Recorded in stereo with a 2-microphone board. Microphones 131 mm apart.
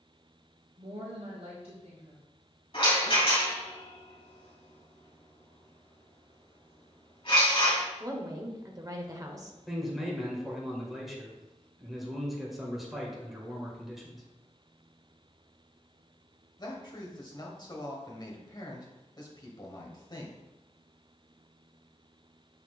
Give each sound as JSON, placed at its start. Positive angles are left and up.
{"t": 0.8, "sound": "a woman speaking", "side_deg": -50, "distance_m": 1.6}
{"t": 2.7, "sound": "a rattle", "side_deg": 45, "distance_m": 3.0}
{"t": 8.0, "sound": "a woman speaking", "side_deg": -30, "distance_m": 0.9}
{"t": 9.7, "sound": "a man speaking", "side_deg": 0, "distance_m": 1.8}
{"t": 16.6, "sound": "a man speaking", "side_deg": 35, "distance_m": 1.4}